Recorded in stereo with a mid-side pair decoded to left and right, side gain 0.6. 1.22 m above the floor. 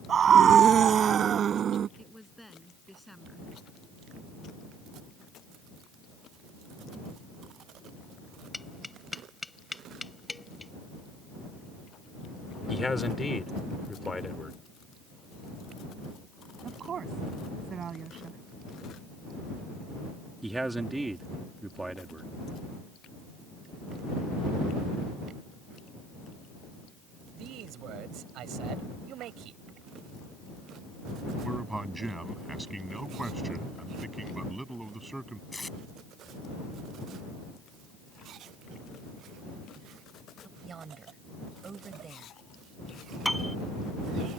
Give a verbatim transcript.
It was then December. He has indeed, replied Edward. Of course, said Alyosha. He has indeed, replied Edward. These words, I said, you may keep. Whereupon Jem, asking no question and thinking but little of the circum... Up yonder, over there.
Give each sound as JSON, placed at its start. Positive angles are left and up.
{"t": 0.1, "sound": "a scream", "azimuth_deg": -40}
{"t": 2.0, "sound": "a woman speaking", "azimuth_deg": 5}
{"t": 8.5, "sound": "tapping", "azimuth_deg": 15}
{"t": 12.7, "sound": "a man speaking", "azimuth_deg": 20}
{"t": 16.6, "sound": "a woman speaking", "azimuth_deg": -40}
{"t": 20.4, "sound": "a man speaking", "azimuth_deg": -10}
{"t": 27.3, "sound": "a man speaking", "azimuth_deg": -60}
{"t": 31.4, "sound": "a man speaking", "azimuth_deg": -10}
{"t": 35.5, "sound": "tape being pulled", "azimuth_deg": 15}
{"t": 40.4, "sound": "a woman speaking", "azimuth_deg": -30}
{"t": 43.2, "sound": "a piano", "azimuth_deg": 5}